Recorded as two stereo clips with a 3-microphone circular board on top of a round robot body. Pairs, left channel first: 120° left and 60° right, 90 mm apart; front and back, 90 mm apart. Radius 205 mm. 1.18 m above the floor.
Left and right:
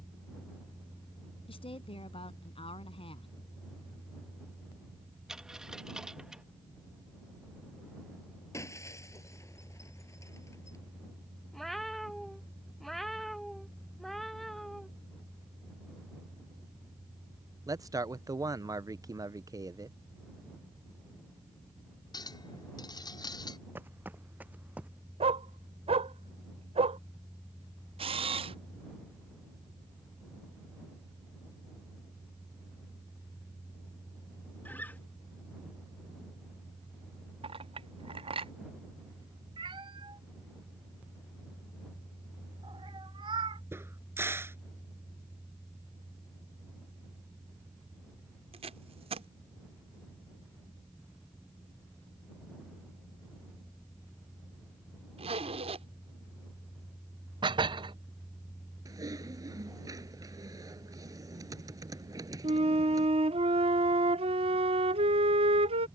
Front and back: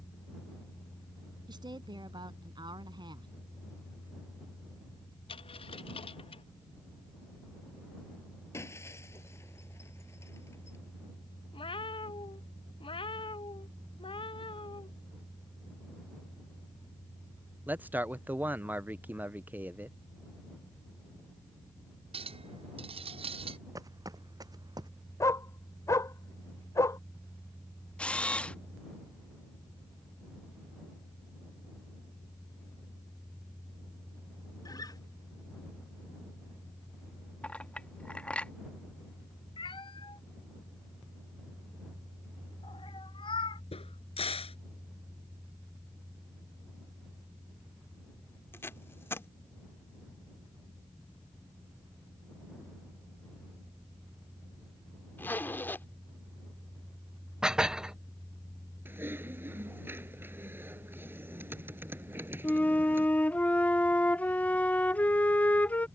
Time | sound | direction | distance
1.5 | a woman speaking | 140° left | ?
5.3 | a dropped coin | 25° left | ?
8.5 | breaking glass | 65° left | ?
11.5 | a cat meowing | 35° left | ?
17.7 | a man speaking | 110° right | ?
22.1 | a clink | 170° left | ?
23.8 | footsteps | 130° right | ?
25.2 | a dog barking | 55° right | ?
28.0 | a camera shutter | 80° right | ?
34.6 | a guitar | 50° left | ?
37.4 | a clink | 80° right | ?
39.6 | a cat meowing | 30° right | ?
43.7 | a crack | 5° left | ?
48.5 | tape being pulled | 65° right | ?
55.2 | a zipper | 70° right | ?
57.4 | dishes clattering | 100° right | ?
58.9 | typing on a keyboard | 115° right | ?
62.4 | a flute | 75° right | ?